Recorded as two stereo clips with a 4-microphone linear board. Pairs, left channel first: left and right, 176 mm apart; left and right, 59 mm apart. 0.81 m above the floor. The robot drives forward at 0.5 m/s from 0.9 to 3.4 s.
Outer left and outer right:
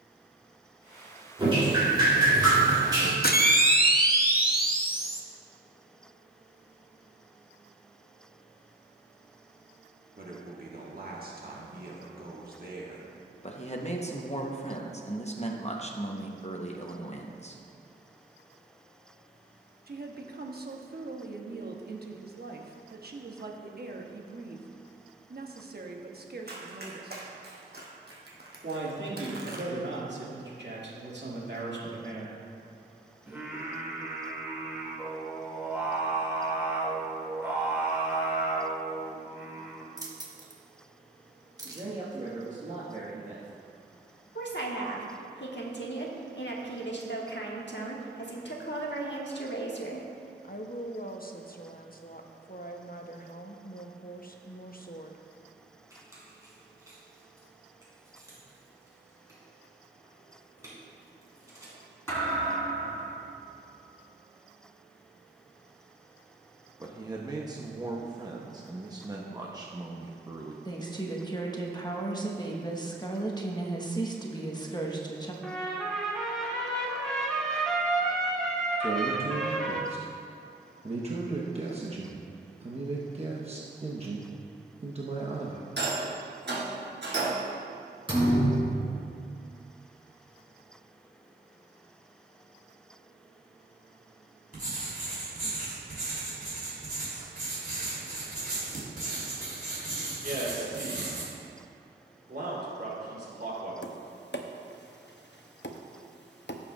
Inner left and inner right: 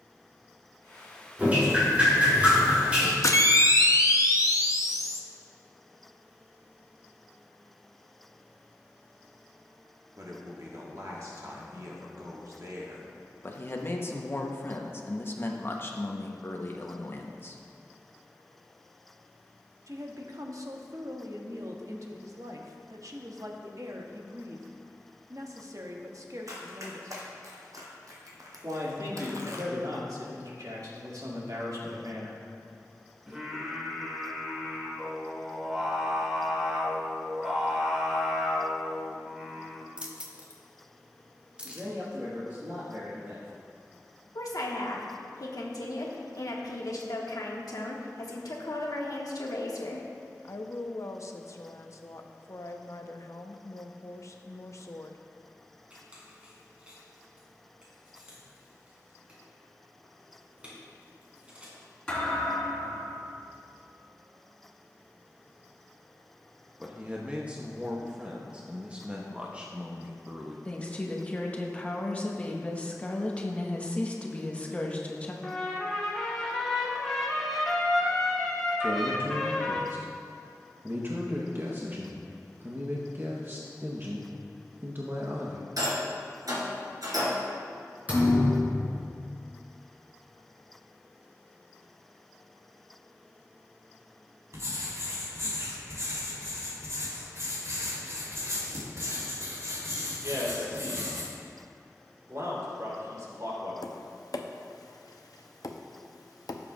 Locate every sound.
1.4 s dripping: 30° right (ahead or behind), 2.5 m; by 3.1 s 20° right (ahead or behind), 3.5 m
3.2 s a camera shutter: 55° left (ahead or behind), 0.8 m
10.2 s a man speaking: 55° right (ahead or behind), 1.3 m
13.4 s a man speaking: 35° left (ahead or behind), 0.9 m
19.9 s a woman speaking: 55° right (ahead or behind), 1.0 m
26.5 s running footsteps: 60° right (ahead or behind), 2.5 m; by 29.6 s 55° right (ahead or behind), 1.3 m
28.6 s a man speaking: 70° right (ahead or behind), 2 m
33.3 s singing: 10° right (ahead or behind), 1.6 m
40.0 s keys jangling: 20° right (ahead or behind), 1.2 m
41.6 s a man speaking: 40° right (ahead or behind), 1.5 m
44.4 s a woman speaking: 70° left (ahead or behind), 1.5 m
50.4 s a woman speaking: 50° left (ahead or behind), 0.7 m
55.9 s a squeak: 15° right (ahead or behind), 2.5 m
62.1 s a thud: 15° left (ahead or behind), 3.5 m
66.8 s a man speaking: 20° right (ahead or behind), 0.7 m
70.7 s a woman speaking: 20° left (ahead or behind), 1.1 m
75.4 s a trumpet: 5° left (ahead or behind), 1.5 m
78.8 s a man speaking: 35° right (ahead or behind), 0.9 m
85.8 s a rattle: 70° right (ahead or behind), 2 m
88.1 s a thud: 25° right (ahead or behind), 3 m
94.5 s writing: 50° right (ahead or behind), 3 m
100.2 s a man speaking: 60° right (ahead or behind), 3 m
103.8 s tapping: 70° left (ahead or behind), 0.6 m